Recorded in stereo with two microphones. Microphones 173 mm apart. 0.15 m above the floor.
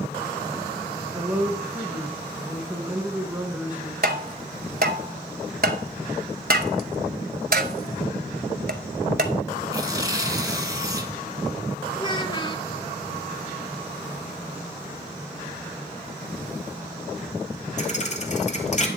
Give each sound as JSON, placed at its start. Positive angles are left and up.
{"t": 1.1, "sound": "a woman speaking", "side_deg": -10, "distance_m": 1.3}
{"t": 4.0, "sound": "tapping", "side_deg": -65, "distance_m": 0.8}
{"t": 9.7, "sound": "tearing paper", "side_deg": -20, "distance_m": 1.3}
{"t": 11.9, "sound": "a child speaking", "side_deg": 30, "distance_m": 0.9}
{"t": 17.8, "sound": "a thud", "side_deg": 45, "distance_m": 1.5}